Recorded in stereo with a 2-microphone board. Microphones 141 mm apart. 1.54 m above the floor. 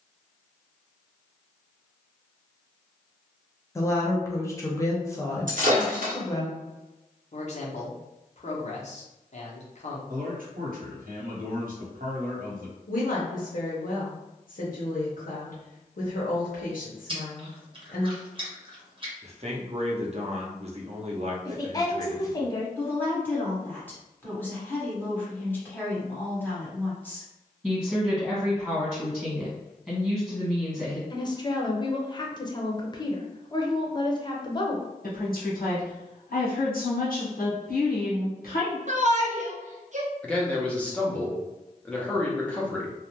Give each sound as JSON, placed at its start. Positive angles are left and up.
{"t": 3.8, "sound": "a woman speaking", "side_deg": 20, "distance_m": 0.6}
{"t": 5.5, "sound": "breaking glass", "side_deg": -60, "distance_m": 1.4}
{"t": 7.3, "sound": "a man speaking", "side_deg": 50, "distance_m": 0.8}
{"t": 10.1, "sound": "a man speaking", "side_deg": -70, "distance_m": 1.1}
{"t": 12.9, "sound": "a woman speaking", "side_deg": 70, "distance_m": 0.7}
{"t": 17.1, "sound": "chewing", "side_deg": -35, "distance_m": 0.9}
{"t": 19.2, "sound": "a man speaking", "side_deg": -45, "distance_m": 0.6}
{"t": 21.4, "sound": "a woman speaking", "side_deg": 25, "distance_m": 0.7}
{"t": 22.8, "sound": "a woman speaking", "side_deg": 15, "distance_m": 1.2}
{"t": 27.6, "sound": "a woman speaking", "side_deg": 0, "distance_m": 1.4}
{"t": 31.1, "sound": "a woman speaking", "side_deg": 30, "distance_m": 0.6}
{"t": 35.0, "sound": "a woman speaking", "side_deg": 80, "distance_m": 1.0}
{"t": 38.9, "sound": "a shout", "side_deg": -55, "distance_m": 0.7}
{"t": 40.2, "sound": "a man speaking", "side_deg": 10, "distance_m": 0.8}